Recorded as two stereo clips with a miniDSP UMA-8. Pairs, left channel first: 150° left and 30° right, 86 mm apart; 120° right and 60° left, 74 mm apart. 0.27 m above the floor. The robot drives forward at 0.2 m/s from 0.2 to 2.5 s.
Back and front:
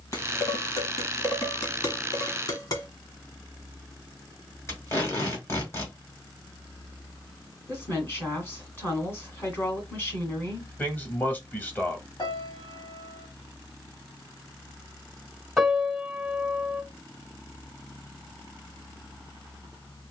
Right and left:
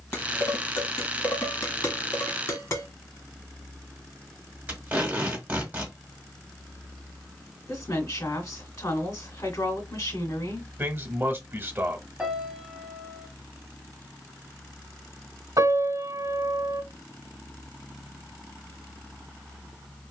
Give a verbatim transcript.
This meant shafts, tunnels, hydraulic machinery. Things must be stopped.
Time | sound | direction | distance
0.1 | dishes clattering | 165° right | 0.9 m
4.7 | tape being pulled | 115° left | 1.9 m
7.7 | a woman speaking | 150° right | 1.8 m
10.8 | a man speaking | 95° left | 1.1 m
12.2 | a piano | 130° left | 1.4 m
15.6 | a piano | 60° left | 1.3 m